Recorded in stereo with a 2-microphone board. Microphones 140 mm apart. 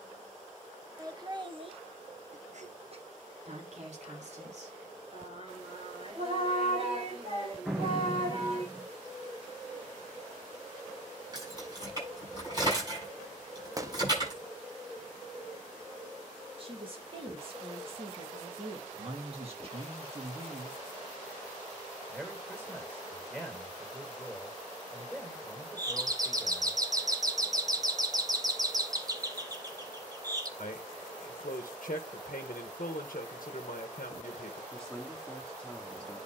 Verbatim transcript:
Go crazy. Don't care, Constance. She was famous for eccentric ideas. Times has changed indeed. Merry Christmas again, the good girl, and then one of the girls began. I closed check for payment in full and shall consider my account in your paper. We signed the first time.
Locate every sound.
1.0 s laughter: 25° right (ahead or behind), 1.5 m; by 3.0 s 40° right (ahead or behind), 1.0 m
3.5 s a woman speaking: 55° right (ahead or behind), 3.5 m
5.1 s singing: 40° right (ahead or behind), 4 m
7.7 s a door slam: 5° right (ahead or behind), 7.5 m
11.3 s keys jangling: 30° right (ahead or behind), 8 m
13.8 s a gunshot: 25° right (ahead or behind), 0.8 m
16.6 s a woman speaking: 40° right (ahead or behind), 2.5 m
18.9 s a man speaking: 45° right (ahead or behind), 2.5 m
22.1 s a man speaking: 15° right (ahead or behind), 6 m
25.8 s a doorbell: 25° right (ahead or behind), 1.1 m
30.6 s a man speaking: 70° left (ahead or behind), 1.0 m
34.7 s a man speaking: 5° left (ahead or behind), 3.5 m